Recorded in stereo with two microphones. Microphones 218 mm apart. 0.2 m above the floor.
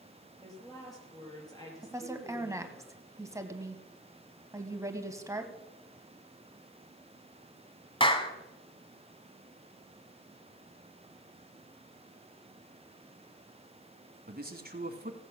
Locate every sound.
0.4 s a woman speaking: 20° left (ahead or behind), 4.5 m
1.8 s a woman speaking: 15° right (ahead or behind), 1.2 m
8.0 s a clap: 25° left (ahead or behind), 1.1 m
14.3 s a man speaking: 45° right (ahead or behind), 1.3 m